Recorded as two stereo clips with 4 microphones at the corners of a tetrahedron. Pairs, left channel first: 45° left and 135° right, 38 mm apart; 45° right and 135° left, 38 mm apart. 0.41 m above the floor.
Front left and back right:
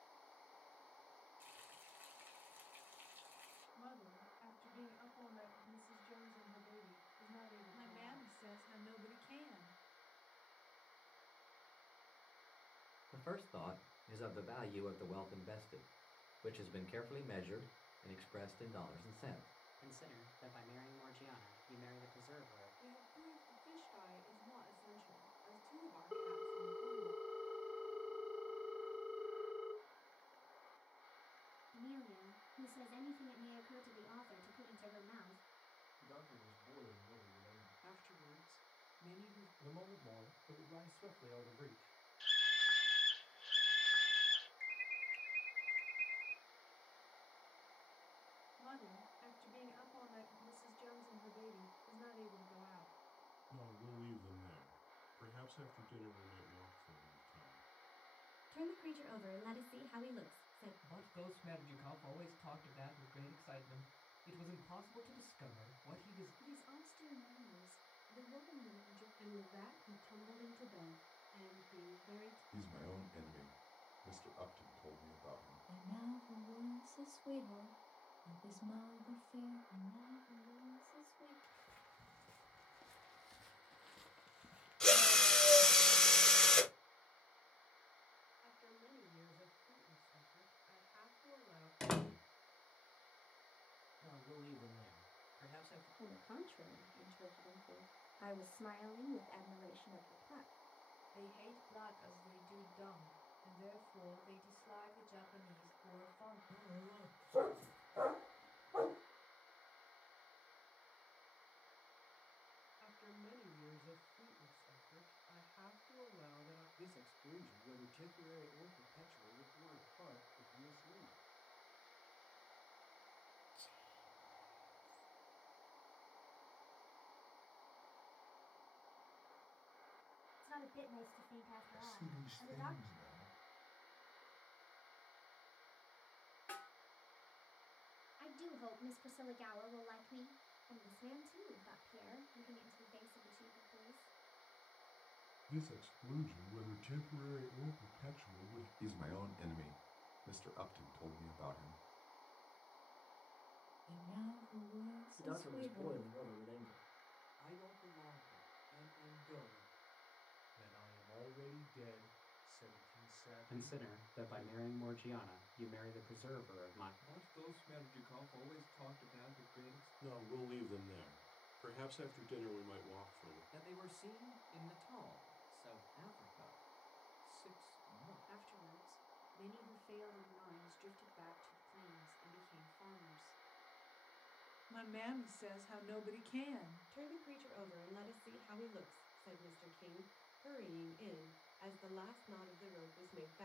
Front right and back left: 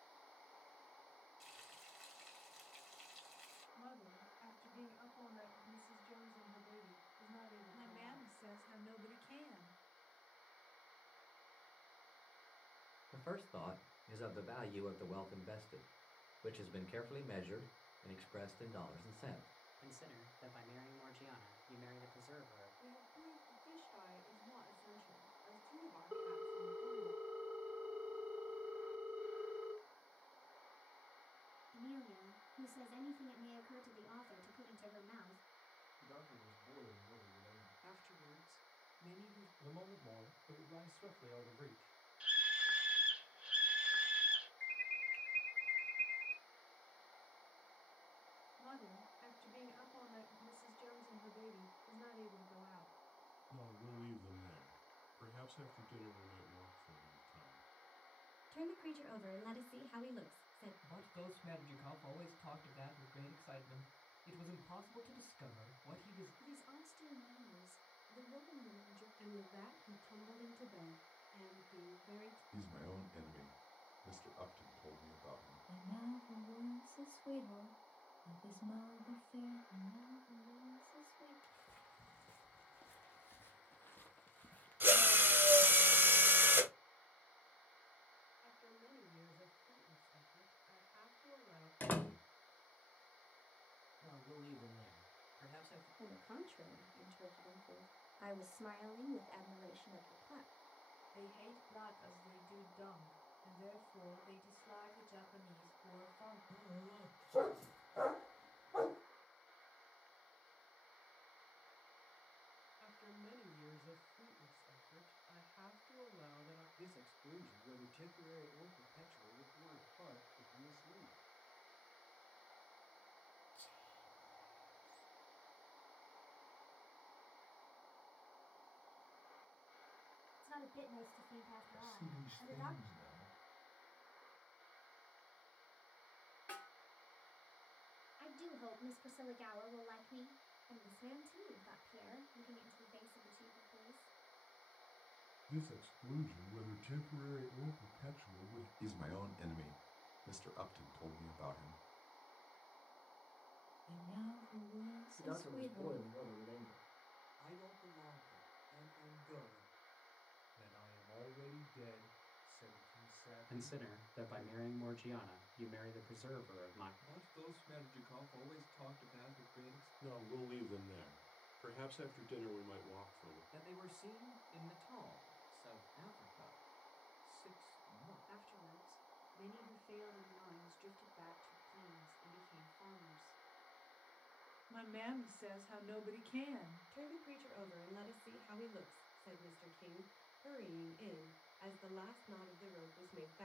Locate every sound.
1.4 s frying: 135° right, 1.3 m
3.8 s a woman speaking: 10° right, 2.5 m
7.7 s a woman speaking: 110° right, 0.9 m
13.1 s a man speaking: 10° left, 0.9 m
19.8 s a man speaking: 80° left, 0.9 m
22.8 s a woman speaking: 30° right, 1.8 m
26.1 s a ringtone: 165° left, 0.5 m
31.7 s a woman speaking: 50° left, 2 m
36.0 s a man speaking: 10° right, 2 m
37.8 s a woman speaking: 55° left, 0.8 m
39.6 s a man speaking: 160° right, 1.4 m
42.2 s a scream: 115° left, 1.1 m
44.6 s an alarm: 40° right, 0.9 m
48.6 s a woman speaking: 10° right, 1.0 m
53.5 s a man speaking: 150° right, 1.7 m
58.5 s a woman speaking: 110° right, 1.1 m
60.8 s a man speaking: 5° right, 2.5 m
66.4 s a woman speaking: 35° left, 0.8 m
69.2 s a woman speaking: 115° right, 1.0 m
72.5 s a man speaking: straight behind, 1.5 m
75.7 s a woman speaking: 60° right, 1.6 m
79.7 s a woman speaking: 5° right, 1.1 m
81.4 s footsteps: 15° right, 1.9 m; by 85.8 s 125° right, 0.9 m
84.8 s a drill: 115° left, 0.7 m
88.4 s a woman speaking: 165° left, 1.5 m
91.8 s a door slam: 30° right, 0.8 m
94.0 s a man speaking: 5° left, 2.5 m
96.0 s a woman speaking: 75° left, 0.9 m
101.1 s a woman speaking: 10° right, 2.5 m
106.5 s a dog barking: 130° right, 0.8 m
112.8 s a woman speaking: 55° left, 1.7 m
116.8 s a man speaking: 105° left, 0.8 m
119.5 s a man speaking: 30° left, 1.9 m
123.5 s whispering: straight ahead, 2.5 m
130.4 s a woman speaking: 5° right, 2.5 m
131.7 s a man speaking: 35° right, 1.1 m
136.5 s a snare drum: 5° left, 1.9 m
138.2 s a woman speaking: 115° left, 0.8 m
140.7 s a woman speaking: 160° left, 1.3 m
145.5 s a man speaking: 165° left, 1.6 m
148.8 s a man speaking: 150° right, 1.1 m
153.9 s a woman speaking: 105° right, 1.6 m
155.2 s a man speaking: 40° right, 1.2 m
157.4 s a man speaking: 30° left, 0.9 m
160.6 s a man speaking: 25° right, 1.4 m
163.5 s a man speaking: 55° left, 1.4 m
167.0 s a man speaking: 30° left, 1.3 m
170.0 s a man speaking: 30° right, 0.9 m
173.5 s a man speaking: 150° left, 1.1 m
178.3 s a woman speaking: 155° left, 1.1 m
184.7 s a woman speaking: 115° left, 0.8 m
186.9 s a woman speaking: 175° right, 1.6 m